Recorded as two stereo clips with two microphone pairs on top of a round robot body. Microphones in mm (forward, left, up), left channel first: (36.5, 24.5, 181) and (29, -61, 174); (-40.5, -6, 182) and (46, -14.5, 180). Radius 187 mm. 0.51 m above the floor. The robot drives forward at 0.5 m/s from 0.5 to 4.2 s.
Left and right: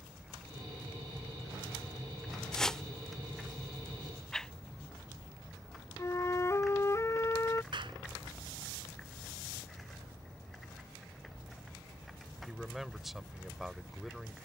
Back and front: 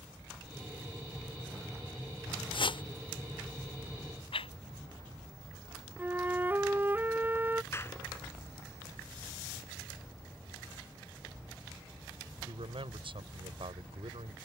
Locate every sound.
2.5 s a whoosh: 170° left
4.3 s a whoosh: 170° left
6.0 s a flute: 40° left
7.7 s a clap: 125° right
12.5 s a man speaking: 10° right